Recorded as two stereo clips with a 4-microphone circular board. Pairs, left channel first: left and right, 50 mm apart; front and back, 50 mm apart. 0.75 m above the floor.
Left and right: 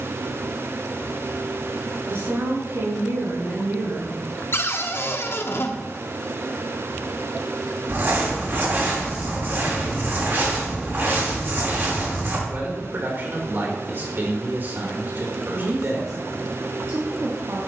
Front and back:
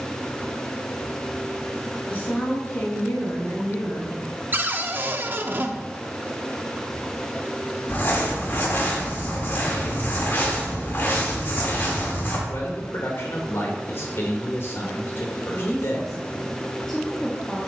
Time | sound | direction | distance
2.1 | a woman speaking | 55° right | 4 m
4.5 | a cupboard door | 125° left | 0.8 m
7.9 | crumpling | 50° right | 2.0 m
12.5 | a man speaking | 40° right | 2.0 m
15.5 | a woman speaking | 80° right | 1.2 m